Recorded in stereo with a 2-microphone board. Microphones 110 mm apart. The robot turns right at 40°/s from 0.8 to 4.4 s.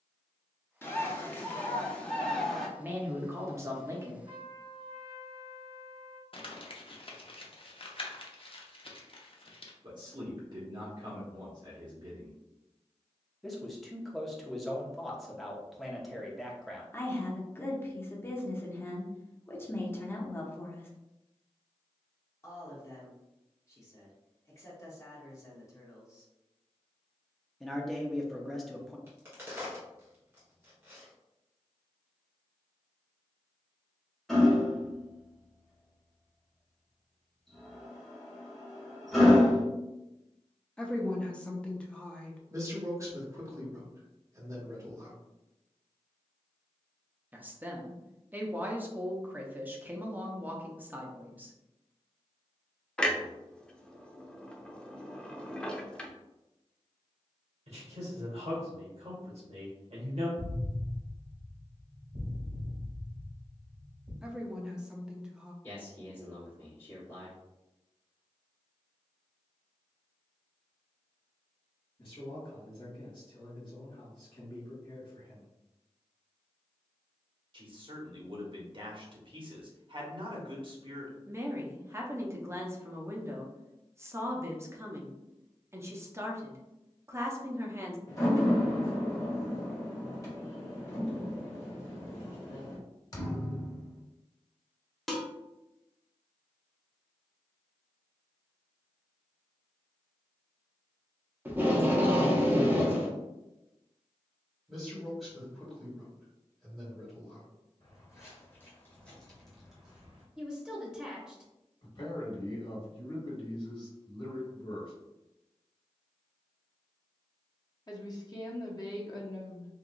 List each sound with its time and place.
0.8 s a bird: 20° left (ahead or behind), 0.7 m; by 2.7 s 5° left (ahead or behind), 0.7 m
2.8 s a man speaking: 15° right (ahead or behind), 0.8 m; by 4.2 s 25° right (ahead or behind), 0.8 m
4.3 s a trumpet: 50° right (ahead or behind), 2.0 m; by 6.2 s 55° right (ahead or behind), 2.0 m
6.3 s crumpling: 55° left (ahead or behind), 0.6 m
9.8 s a man speaking: 40° right (ahead or behind), 1.0 m
13.4 s a man speaking: centre (ahead or behind), 0.8 m
16.9 s a woman speaking: 20° left (ahead or behind), 0.8 m
22.4 s a man speaking: 30° left (ahead or behind), 1.3 m
27.6 s a man speaking: 5° left (ahead or behind), 0.6 m
29.1 s a crack: 20° right (ahead or behind), 2.0 m
34.3 s hammering: centre (ahead or behind), 1.5 m
40.8 s a woman speaking: 10° left (ahead or behind), 0.6 m
42.5 s a man speaking: 25° right (ahead or behind), 1.1 m
47.3 s a woman speaking: 15° right (ahead or behind), 0.6 m
53.0 s a clunk: 10° left (ahead or behind), 0.5 m
57.7 s a man speaking: 65° right (ahead or behind), 1.6 m
60.4 s an explosion: 65° right (ahead or behind), 2.0 m
64.2 s a woman speaking: 5° right (ahead or behind), 0.6 m
65.6 s a man speaking: 20° left (ahead or behind), 1.6 m
72.0 s a man speaking: 50° left (ahead or behind), 1.8 m
77.5 s a man speaking: 45° right (ahead or behind), 1.0 m
81.3 s a woman speaking: 25° right (ahead or behind), 0.6 m
88.1 s a door slam: 30° left (ahead or behind), 1.3 m
93.1 s a thud: 30° left (ahead or behind), 0.9 m
95.1 s dishes clattering: centre (ahead or behind), 0.9 m
101.5 s tape being pulled: 15° right (ahead or behind), 0.8 m
104.7 s a man speaking: centre (ahead or behind), 1.9 m
107.8 s footsteps: 35° left (ahead or behind), 1.8 m; by 110.3 s 15° right (ahead or behind), 2.0 m
110.4 s a woman speaking: 5° right (ahead or behind), 0.7 m
111.8 s a man speaking: 45° left (ahead or behind), 1.7 m
117.9 s a woman speaking: 35° left (ahead or behind), 0.8 m